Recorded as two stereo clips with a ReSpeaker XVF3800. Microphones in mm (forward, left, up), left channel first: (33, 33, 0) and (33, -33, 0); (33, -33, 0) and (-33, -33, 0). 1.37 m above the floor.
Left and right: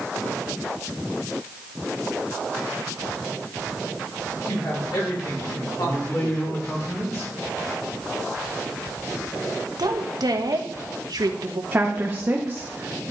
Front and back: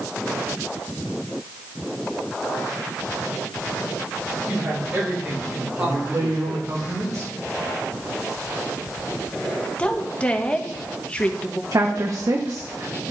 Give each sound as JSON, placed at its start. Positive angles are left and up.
{"t": 4.5, "sound": "a man speaking", "azimuth_deg": 110, "distance_m": 6.5}
{"t": 5.8, "sound": "a man speaking", "azimuth_deg": 140, "distance_m": 4.5}
{"t": 9.8, "sound": "a woman speaking", "azimuth_deg": -70, "distance_m": 1.2}
{"t": 11.7, "sound": "a woman speaking", "azimuth_deg": -150, "distance_m": 1.0}